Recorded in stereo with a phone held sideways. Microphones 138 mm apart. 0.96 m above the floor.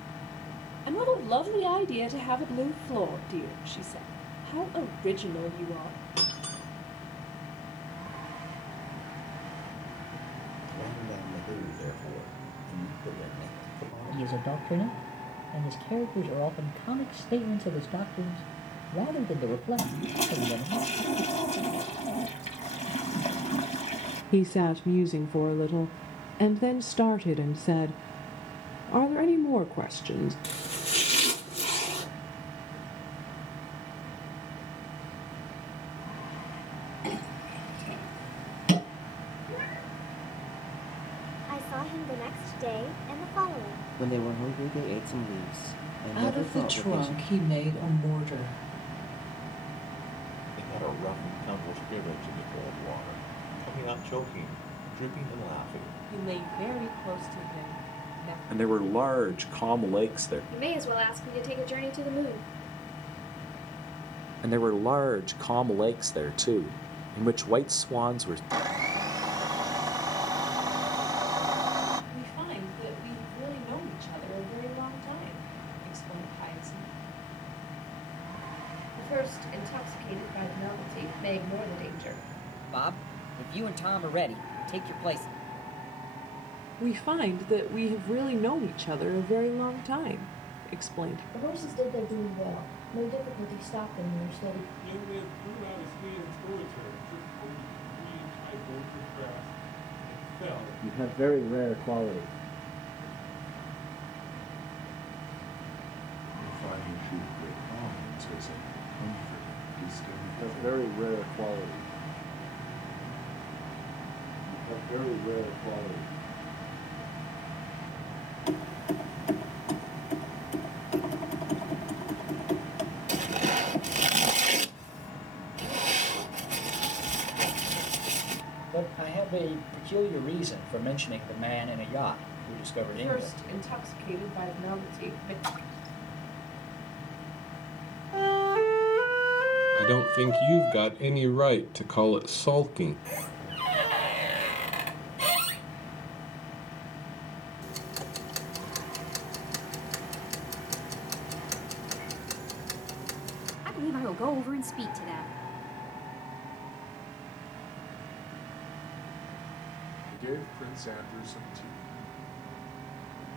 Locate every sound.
0.9 s a woman speaking: 50° left (ahead or behind), 1.8 m
6.2 s breaking glass: 55° left (ahead or behind), 5 m
10.7 s a man speaking: 70° left (ahead or behind), 3 m
14.1 s a man speaking: 60° left (ahead or behind), 1.0 m
19.8 s a toilet flushing: 55° left (ahead or behind), 1.2 m
24.3 s a woman speaking: 70° left (ahead or behind), 0.6 m
30.4 s chopping: 50° left (ahead or behind), 4 m
37.0 s a clink: 75° left (ahead or behind), 6 m
39.5 s a cat meowing: 55° left (ahead or behind), 7 m
41.5 s a woman speaking: 5° right (ahead or behind), 2.5 m
44.0 s a man speaking: 40° left (ahead or behind), 0.6 m
46.1 s a woman speaking: 45° left (ahead or behind), 4.5 m
50.6 s a man speaking: 60° left (ahead or behind), 1.9 m
56.1 s a woman speaking: 35° right (ahead or behind), 1.3 m
58.5 s a man speaking: 15° right (ahead or behind), 1.1 m
60.5 s a woman speaking: 85° left, 2.5 m
64.4 s a man speaking: 30° right (ahead or behind), 0.6 m
68.5 s a blender: 25° right (ahead or behind), 0.7 m
72.1 s a woman speaking: 55° left (ahead or behind), 7.5 m
79.0 s a woman speaking: 85° left, 5 m
82.7 s a man speaking: 55° left (ahead or behind), 0.9 m
86.8 s a woman speaking: 70° right (ahead or behind), 0.7 m
91.3 s a woman speaking: 85° left, 4.5 m
94.8 s a man speaking: 55° left (ahead or behind), 6 m
100.8 s a man speaking: 15° left (ahead or behind), 1.2 m
106.4 s a man speaking: 45° left (ahead or behind), 5 m
110.2 s a man speaking: 35° right (ahead or behind), 0.9 m
114.5 s a man speaking: 75° left (ahead or behind), 7 m
118.5 s keys jangling: 60° left (ahead or behind), 0.8 m
123.1 s tearing paper: 65° right (ahead or behind), 0.7 m
128.7 s a man speaking: 70° left (ahead or behind), 2 m
132.9 s a woman speaking: 75° left (ahead or behind), 4.5 m
135.4 s a splash: 20° left (ahead or behind), 3.5 m
138.1 s a flute: 30° right (ahead or behind), 2 m
139.8 s a man speaking: 50° left (ahead or behind), 1.1 m
143.1 s a squeak: 60° left (ahead or behind), 3 m
147.6 s ticking: 25° right (ahead or behind), 1.8 m
153.7 s a woman speaking: centre (ahead or behind), 1.5 m
160.1 s a man speaking: 30° left (ahead or behind), 3 m